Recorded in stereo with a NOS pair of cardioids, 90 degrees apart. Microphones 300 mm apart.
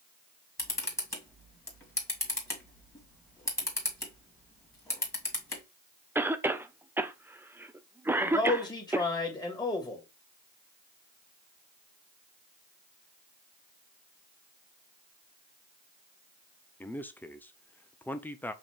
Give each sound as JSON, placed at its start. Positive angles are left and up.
{"t": 0.6, "sound": "a camera shutter", "azimuth_deg": 10, "distance_m": 2.0}
{"t": 6.2, "sound": "a cough", "azimuth_deg": -5, "distance_m": 0.6}
{"t": 8.2, "sound": "a man speaking", "azimuth_deg": 15, "distance_m": 2.0}
{"t": 16.8, "sound": "a man speaking", "azimuth_deg": 5, "distance_m": 0.5}